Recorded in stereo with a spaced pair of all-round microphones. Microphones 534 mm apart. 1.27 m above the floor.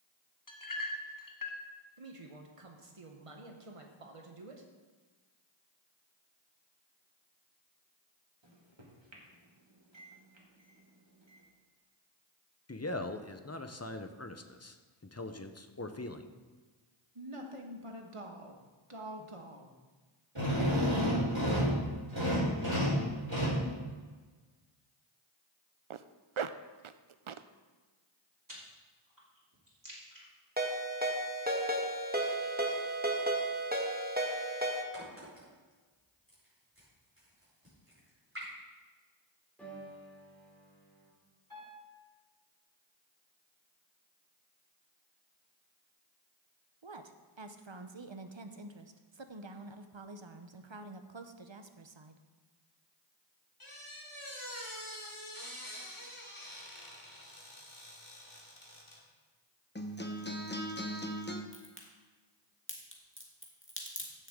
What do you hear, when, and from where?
0.5 s a clink: 35° left (ahead or behind), 1.0 m
2.0 s a man speaking: 75° right (ahead or behind), 1.1 m
8.4 s a microwave: 55° right (ahead or behind), 1.9 m
12.7 s a man speaking: 30° left (ahead or behind), 0.7 m
17.1 s a woman speaking: 70° right (ahead or behind), 1.4 m
20.4 s a drill: 55° right (ahead or behind), 4 m
25.9 s a zipper: 65° right (ahead or behind), 0.5 m
28.5 s chewing: 35° right (ahead or behind), 3 m
30.6 s a ringtone: 15° right (ahead or behind), 1.2 m
34.9 s a crack: 25° right (ahead or behind), 4.5 m
39.6 s a piano: centre (ahead or behind), 3 m
41.5 s a piano: 40° right (ahead or behind), 5.5 m
46.8 s a woman speaking: 55° right (ahead or behind), 0.8 m
53.6 s a squeak: 65° left (ahead or behind), 1.9 m
59.8 s a guitar: 20° left (ahead or behind), 0.8 m
61.5 s a crack: 20° left (ahead or behind), 1.7 m